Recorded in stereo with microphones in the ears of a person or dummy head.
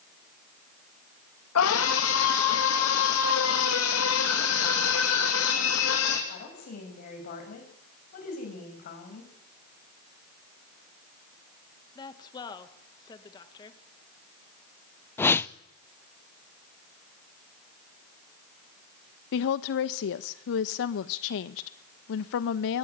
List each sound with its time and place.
1.6 s a scream: 85° left, 3 m
6.3 s a woman speaking: 50° left (ahead or behind), 7.5 m
11.9 s a woman speaking: 20° left (ahead or behind), 2 m
15.2 s a whoosh: 10° left (ahead or behind), 0.6 m
19.3 s a woman speaking: 65° left (ahead or behind), 1.2 m